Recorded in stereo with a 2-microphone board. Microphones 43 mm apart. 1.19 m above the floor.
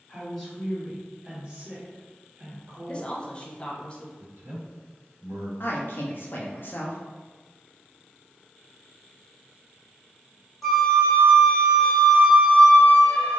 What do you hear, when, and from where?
0.1 s a woman speaking: 10° left (ahead or behind), 1.6 m; by 3.2 s 80° right, 1.3 m
2.9 s a woman speaking: 25° left (ahead or behind), 0.6 m
4.2 s a man speaking: 70° right (ahead or behind), 1.2 m
5.6 s a man speaking: 55° left (ahead or behind), 0.6 m
10.6 s a flute: centre (ahead or behind), 1.0 m